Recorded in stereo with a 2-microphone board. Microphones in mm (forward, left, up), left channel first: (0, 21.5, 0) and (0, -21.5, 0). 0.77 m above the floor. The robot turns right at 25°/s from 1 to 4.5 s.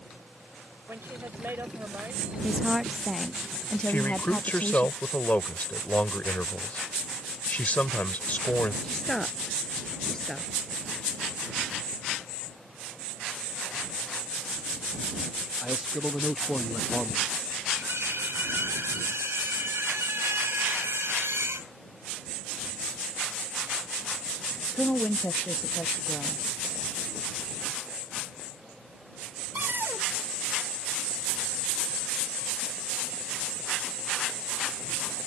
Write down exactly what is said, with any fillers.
When she had laid open her mind, his heart sank until she he had recruits herself with a locust at longer intervals. She sometimes scorns. She stopped. She stopped. I'll scribble the note for you at once. Colonel Winchester suppressed the groan.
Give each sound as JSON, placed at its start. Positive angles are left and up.
{"t": 0.9, "sound": "a woman speaking", "azimuth_deg": -90}
{"t": 2.4, "sound": "a woman speaking", "azimuth_deg": -15}
{"t": 3.9, "sound": "a man speaking", "side_deg": 55}
{"t": 8.8, "sound": "a woman speaking", "side_deg": 20}
{"t": 15.6, "sound": "a man speaking", "side_deg": -25}
{"t": 17.8, "sound": "cutlery clinking", "side_deg": -85}
{"t": 24.7, "sound": "a woman speaking", "side_deg": 45}
{"t": 29.6, "sound": "a cupboard door", "side_deg": -75}